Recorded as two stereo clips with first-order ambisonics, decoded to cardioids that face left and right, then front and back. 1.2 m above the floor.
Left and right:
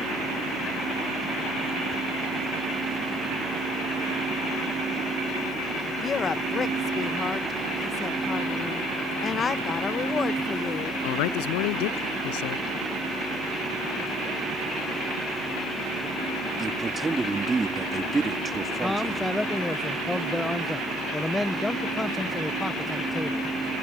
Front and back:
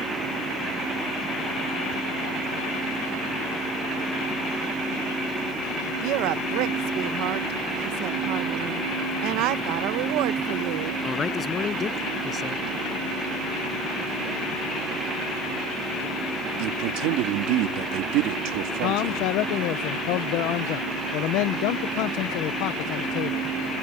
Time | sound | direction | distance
6.0 | a woman speaking | 160° left | ?
11.0 | a man speaking | 75° left | ?
16.6 | a man speaking | 165° right | ?
18.8 | a man speaking | 10° left | ?